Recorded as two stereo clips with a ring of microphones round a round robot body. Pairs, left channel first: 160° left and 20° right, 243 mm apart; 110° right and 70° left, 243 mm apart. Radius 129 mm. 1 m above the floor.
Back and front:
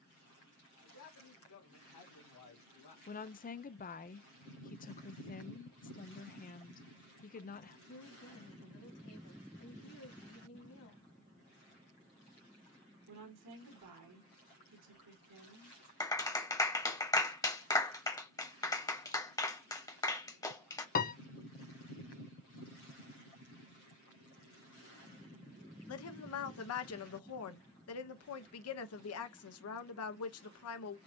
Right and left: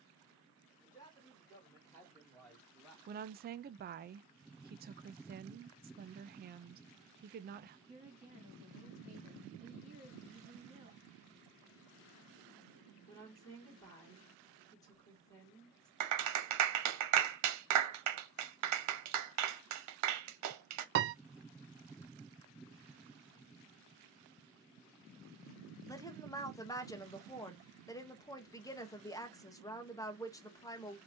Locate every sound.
0.8 s a man speaking: 175° left, 3.5 m; by 3.0 s 155° left, 2 m
3.1 s a woman speaking: 110° left, 0.5 m
7.9 s a woman speaking: 130° left, 2.5 m
13.1 s a woman speaking: 35° right, 2.5 m
16.0 s a clap: 80° left, 1.3 m
20.9 s a piano: 105° left, 0.6 m
25.9 s a woman speaking: 170° left, 1.0 m